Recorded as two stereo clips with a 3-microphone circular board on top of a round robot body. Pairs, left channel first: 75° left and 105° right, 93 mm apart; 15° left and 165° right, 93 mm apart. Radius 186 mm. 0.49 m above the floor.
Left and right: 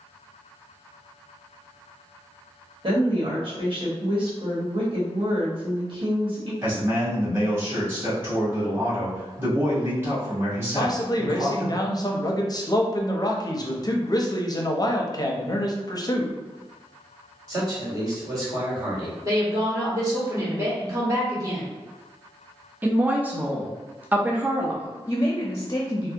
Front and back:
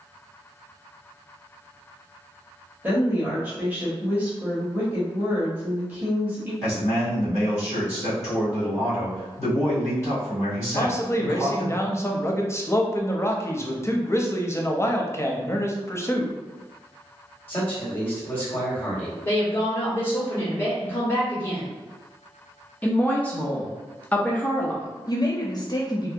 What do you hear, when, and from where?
2.8 s a woman speaking: 95° right, 1.3 m
6.6 s a man speaking: 40° right, 2.0 m
10.8 s a man speaking: 65° left, 0.8 m
17.5 s a man speaking: 55° right, 1.8 m
19.2 s a woman speaking: 50° right, 1.7 m
22.8 s a woman speaking: 45° right, 0.7 m
25.1 s a woman speaking: 35° left, 0.8 m